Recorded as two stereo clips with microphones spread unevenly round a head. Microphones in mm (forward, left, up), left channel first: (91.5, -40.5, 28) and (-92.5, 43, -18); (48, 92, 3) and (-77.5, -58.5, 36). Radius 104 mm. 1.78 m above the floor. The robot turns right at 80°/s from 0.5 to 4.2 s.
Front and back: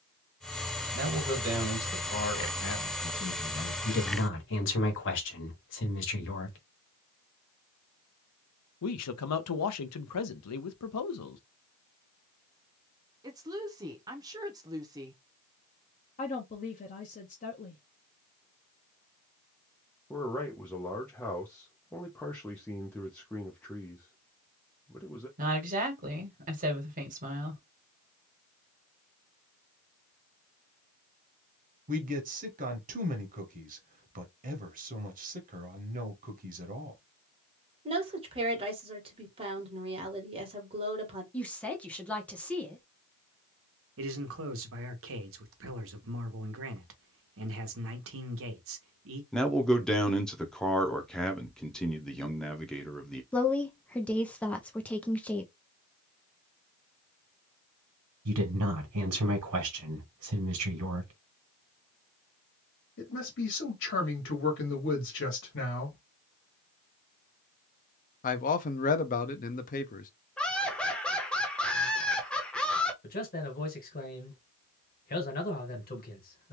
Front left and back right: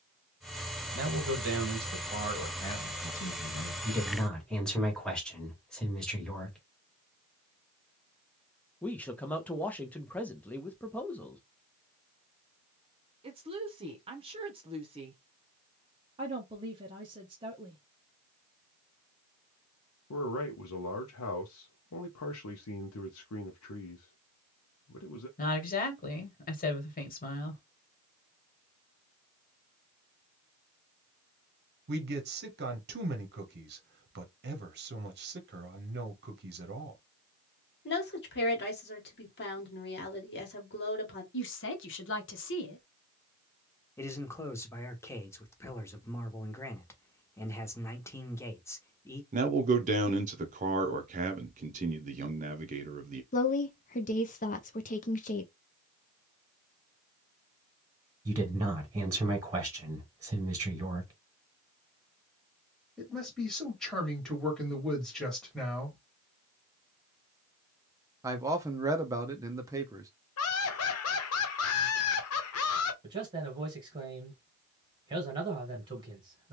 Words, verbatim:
Now we'll go down to the bar at half continue. You did not answer my question, said Mister York. We shall come out to Washington presently with proposals. It's Lucy. I'm sure it's Lucy. I don't believe it, I said stoutly. To her right was a large house, only partially seen through its screen of trees. But it was a... Not exactly, I said with a faint smile. We'd get sick on too many cookies, but ever so much sicker on no cookies at all. No such paradises are to be found in reality as have glowed upon... You said you should like to see it. It is enclosed by arcades with pillars of marble and granite, and has nineteen gates. Each... Now we'll go down into the car or cabin, continued the young navigator of the... Slowly, her dazed thoughts were taking shape. You did not answer my question, said Mister York. It must be so charming to work in the woods just now. I've often read about it in the papers. But just then a voice exclaimed, Here's another of them Tompkins.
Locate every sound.
0.9 s a man speaking: 165° right, 1.5 m; by 3.7 s 60° left, 1.5 m
3.8 s a woman speaking: 70° right, 1.3 m; by 6.6 s 40° right, 1.3 m
8.8 s a man speaking: 35° right, 0.6 m
13.2 s a woman speaking: 125° right, 0.8 m
16.2 s a woman speaking: 70° right, 0.6 m
20.1 s a man speaking: 50° left, 0.6 m
25.4 s a woman speaking: 100° left, 1.4 m
31.9 s a man speaking: 150° right, 0.9 m
37.9 s a woman speaking: 85° left, 1.3 m
41.3 s a woman speaking: 40° left, 0.9 m
44.0 s a man speaking: 130° left, 1.0 m
49.3 s a man speaking: 100° right, 0.7 m
53.3 s a woman speaking: 20° left, 0.5 m
58.2 s a woman speaking: 170° left, 1.4 m
63.0 s a man speaking: 40° right, 1.3 m
68.2 s a man speaking: 60° right, 0.5 m
70.4 s laughter: 60° left, 0.9 m
73.0 s a man speaking: 65° right, 1.5 m